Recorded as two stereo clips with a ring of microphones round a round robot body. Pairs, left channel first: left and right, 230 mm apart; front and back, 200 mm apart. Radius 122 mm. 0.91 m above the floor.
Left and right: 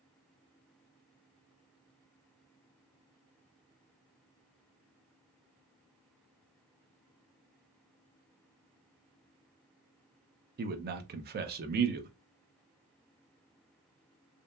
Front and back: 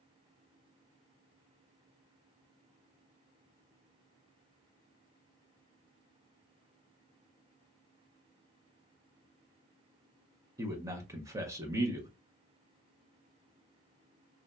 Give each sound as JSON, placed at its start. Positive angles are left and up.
{"t": 10.6, "sound": "a man speaking", "azimuth_deg": -110, "distance_m": 0.5}